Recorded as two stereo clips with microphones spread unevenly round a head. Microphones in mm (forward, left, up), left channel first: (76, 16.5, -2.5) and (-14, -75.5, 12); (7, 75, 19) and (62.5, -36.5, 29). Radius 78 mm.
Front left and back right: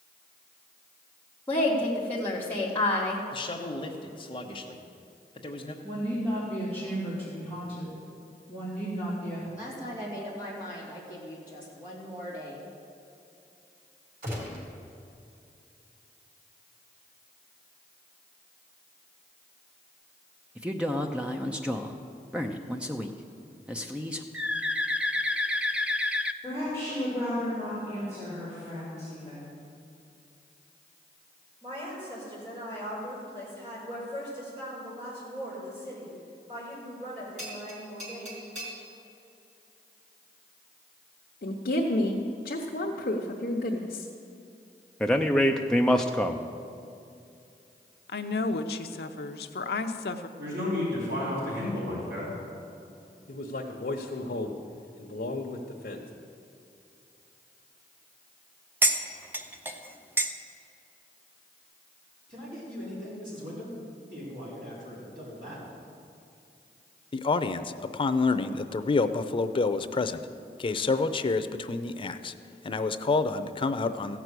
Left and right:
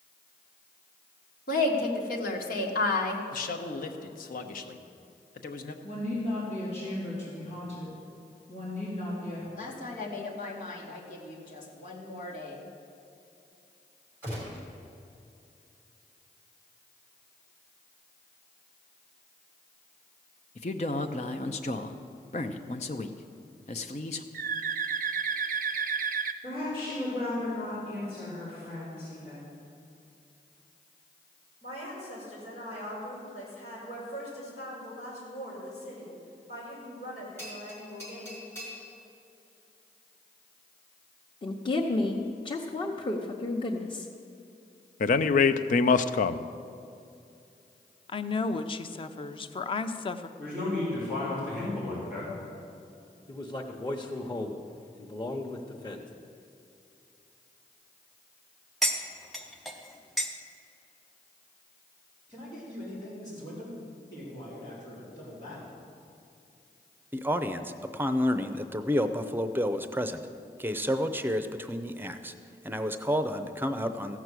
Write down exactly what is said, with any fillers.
Plague take the fiddler, say I. The shuttle lifted sluggishly, but there was no. One need not be a chamber to be haunted. One need not be a. Last night I made up my mind I'd give you just one more day. If your dog lie on straw, burn it once a week, as fleas. Perhaps she would rather not answer her friends even. My ancestors and I, our birthplace had where first is found the last ward of the city, by him who runneth in your annual game. Then give me just one proof of your goodness. At any rate, they must come. I know what she suffers, for I suffer. There's no need to fly off the handle like that. It was like a voice from home. It belonged with the vent. Can I get you anything, Missus Wyndham? He inquired after a double laugh. The audience, upon learning that the real Buffalo Bill was present, gave several cheers between the acts, and I was called on to come out on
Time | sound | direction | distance
1.5 | a woman speaking | 125° left | 1.7 m
3.3 | a man speaking | 110° left | 1.1 m
5.8 | a woman speaking | 165° left | 3.5 m
9.6 | a woman speaking | 145° left | 2.5 m
14.2 | a gunshot | 140° right | 3.5 m
20.6 | a man speaking | 150° left | 0.6 m
24.3 | a bird | 55° right | 0.5 m
26.4 | a woman speaking | 155° left | 4 m
31.6 | a woman speaking | 165° left | 4.5 m
37.4 | a bell | 170° right | 3.5 m
41.4 | a woman speaking | 65° left | 0.9 m
45.0 | a man speaking | 130° left | 0.5 m
48.1 | a woman speaking | 65° left | 0.7 m
50.4 | a man speaking | 160° right | 5 m
53.3 | a man speaking | 60° left | 1.0 m
58.8 | cutlery clinking | 140° right | 0.6 m
62.3 | a man speaking | 175° right | 4.5 m
67.1 | a man speaking | straight ahead | 0.5 m